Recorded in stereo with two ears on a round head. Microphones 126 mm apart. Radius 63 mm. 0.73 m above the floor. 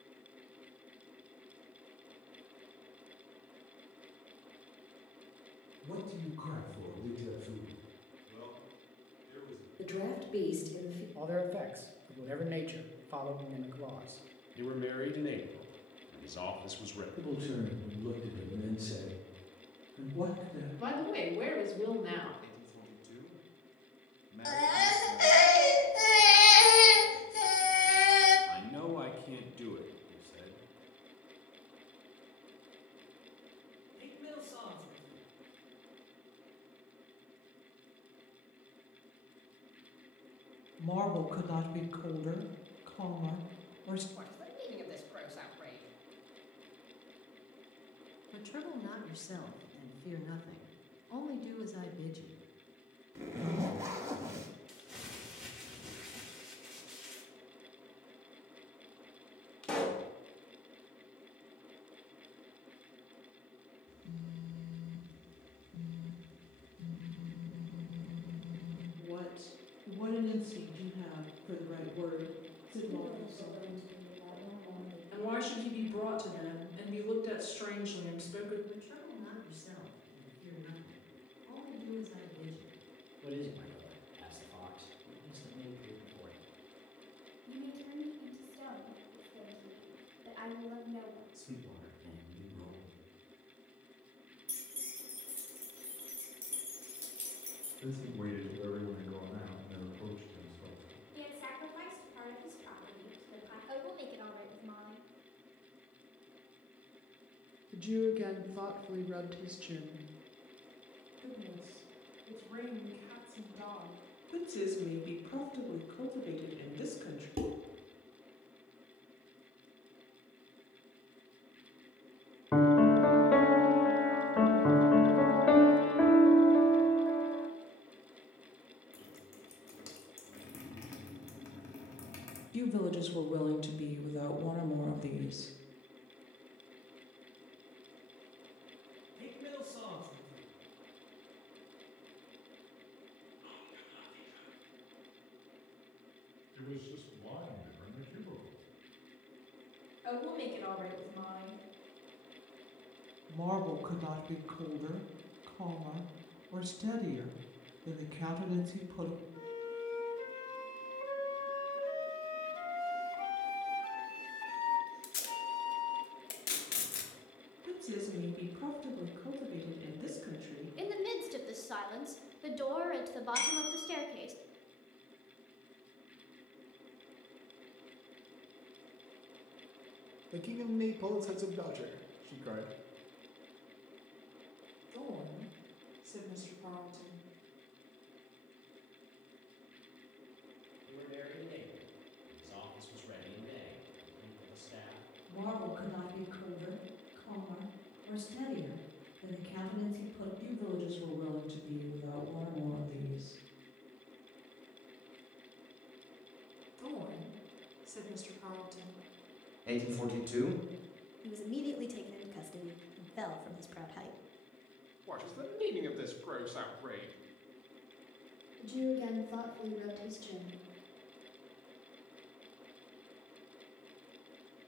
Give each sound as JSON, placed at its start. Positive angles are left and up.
{"t": 5.8, "sound": "a man speaking", "side_deg": -20, "distance_m": 3.0}
{"t": 8.3, "sound": "a man speaking", "side_deg": 25, "distance_m": 3.0}
{"t": 9.8, "sound": "a woman speaking", "side_deg": 45, "distance_m": 1.6}
{"t": 11.2, "sound": "a man speaking", "side_deg": -15, "distance_m": 0.7}
{"t": 14.6, "sound": "a man speaking", "side_deg": 30, "distance_m": 0.8}
{"t": 17.2, "sound": "a man speaking", "side_deg": 10, "distance_m": 1.2}
{"t": 20.8, "sound": "a woman speaking", "side_deg": 5, "distance_m": 2.0}
{"t": 22.4, "sound": "a man speaking", "side_deg": 55, "distance_m": 1.3}
{"t": 24.4, "sound": "a baby crying", "side_deg": 60, "distance_m": 0.9}
{"t": 28.5, "sound": "a man speaking", "side_deg": 15, "distance_m": 0.9}
{"t": 34.0, "sound": "a man speaking", "side_deg": 15, "distance_m": 3.0}
{"t": 40.8, "sound": "a woman speaking", "side_deg": 45, "distance_m": 0.9}
{"t": 44.1, "sound": "a man speaking", "side_deg": 0, "distance_m": 1.0}
{"t": 48.3, "sound": "a woman speaking", "side_deg": 25, "distance_m": 0.9}
{"t": 53.1, "sound": "a zipper", "side_deg": -20, "distance_m": 0.6}
{"t": 54.7, "sound": "crumpling", "side_deg": -5, "distance_m": 1.1}
{"t": 59.6, "sound": "a pop", "side_deg": 5, "distance_m": 0.7}
{"t": 63.9, "sound": "a phone buzzing", "side_deg": 30, "distance_m": 2.5}
{"t": 69.0, "sound": "a woman speaking", "side_deg": 10, "distance_m": 1.0}
{"t": 72.9, "sound": "a woman speaking", "side_deg": -25, "distance_m": 0.9}
{"t": 75.1, "sound": "a woman speaking", "side_deg": 45, "distance_m": 2.0}
{"t": 78.7, "sound": "a woman speaking", "side_deg": 15, "distance_m": 3.0}
{"t": 83.2, "sound": "a man speaking", "side_deg": -10, "distance_m": 1.0}
{"t": 87.5, "sound": "a woman speaking", "side_deg": -30, "distance_m": 1.6}
{"t": 91.3, "sound": "a man speaking", "side_deg": 0, "distance_m": 3.0}
{"t": 94.5, "sound": "keys jangling", "side_deg": -15, "distance_m": 2.0}
{"t": 97.8, "sound": "a man speaking", "side_deg": 10, "distance_m": 3.0}
{"t": 101.1, "sound": "a woman speaking", "side_deg": 20, "distance_m": 3.5}
{"t": 103.7, "sound": "a woman speaking", "side_deg": -30, "distance_m": 0.6}
{"t": 107.7, "sound": "a woman speaking", "side_deg": -10, "distance_m": 0.6}
{"t": 111.2, "sound": "a woman speaking", "side_deg": -20, "distance_m": 1.9}
{"t": 114.3, "sound": "a woman speaking", "side_deg": 45, "distance_m": 1.4}
{"t": 117.4, "sound": "dishes clattering", "side_deg": -45, "distance_m": 0.9}
{"t": 122.5, "sound": "a piano", "side_deg": 10, "distance_m": 0.6}
{"t": 128.9, "sound": "dripping", "side_deg": 20, "distance_m": 1.2}
{"t": 132.5, "sound": "a woman speaking", "side_deg": 45, "distance_m": 0.9}
{"t": 139.2, "sound": "a man speaking", "side_deg": -10, "distance_m": 3.0}
{"t": 143.4, "sound": "whispering", "side_deg": 70, "distance_m": 1.7}
{"t": 146.5, "sound": "a man speaking", "side_deg": 35, "distance_m": 2.5}
{"t": 150.0, "sound": "a woman speaking", "side_deg": 50, "distance_m": 1.7}
{"t": 153.3, "sound": "a woman speaking", "side_deg": -25, "distance_m": 0.8}
{"t": 159.3, "sound": "a flute", "side_deg": 30, "distance_m": 0.8}
{"t": 165.0, "sound": "tape being pulled", "side_deg": 70, "distance_m": 1.2}
{"t": 167.6, "sound": "a woman speaking", "side_deg": -30, "distance_m": 1.4}
{"t": 170.8, "sound": "a woman speaking", "side_deg": 0, "distance_m": 0.7}
{"t": 173.3, "sound": "a bell", "side_deg": 20, "distance_m": 0.9}
{"t": 180.3, "sound": "a man speaking", "side_deg": -20, "distance_m": 0.5}
{"t": 184.9, "sound": "a woman speaking", "side_deg": -25, "distance_m": 2.5}
{"t": 190.9, "sound": "a man speaking", "side_deg": 60, "distance_m": 3.0}
{"t": 195.3, "sound": "a woman speaking", "side_deg": 65, "distance_m": 2.0}
{"t": 200.4, "sound": "a woman speaking", "side_deg": 30, "distance_m": 2.5}
{"t": 206.8, "sound": "a woman speaking", "side_deg": 0, "distance_m": 1.5}
{"t": 209.7, "sound": "a man speaking", "side_deg": -15, "distance_m": 1.5}
{"t": 211.2, "sound": "a woman speaking", "side_deg": 5, "distance_m": 0.6}
{"t": 215.1, "sound": "a man speaking", "side_deg": -10, "distance_m": 0.9}
{"t": 218.6, "sound": "a woman speaking", "side_deg": 25, "distance_m": 1.5}